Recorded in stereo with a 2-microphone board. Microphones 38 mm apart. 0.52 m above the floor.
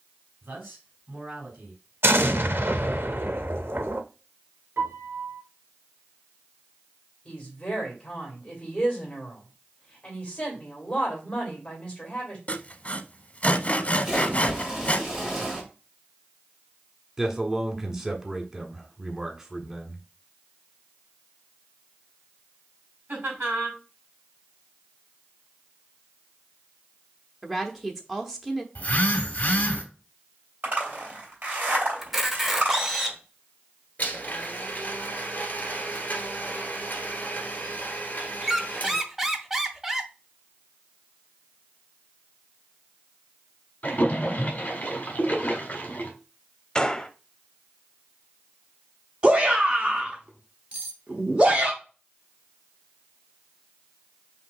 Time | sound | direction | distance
0.4 | a man speaking | 75° right (ahead or behind) | 3.5 m
2.0 | an explosion | 85° right | 0.5 m
4.8 | a piano | 85° right | 2.5 m
7.2 | a woman speaking | 30° left (ahead or behind) | 2.5 m
12.5 | sawing | 40° left (ahead or behind) | 0.5 m
14.0 | a splash | 10° right (ahead or behind) | 1.6 m
17.2 | a man speaking | 15° right (ahead or behind) | 1.3 m
23.1 | laughter | 70° right (ahead or behind) | 3.5 m
27.4 | a woman speaking | 10° right (ahead or behind) | 0.6 m
28.8 | a phone buzzing | 45° left (ahead or behind) | 1.1 m
30.6 | a zipper | 55° right (ahead or behind) | 3 m
32.0 | a camera shutter | 5° right (ahead or behind) | 0.9 m
34.0 | a blender | 40° left (ahead or behind) | 1.6 m
38.4 | a squeak | 10° right (ahead or behind) | 0.6 m
43.8 | a splash | 45° left (ahead or behind) | 1.4 m
46.8 | a gunshot | 20° left (ahead or behind) | 0.5 m
49.2 | a shout | 35° right (ahead or behind) | 1.0 m
50.7 | cutlery clinking | 55° right (ahead or behind) | 1.2 m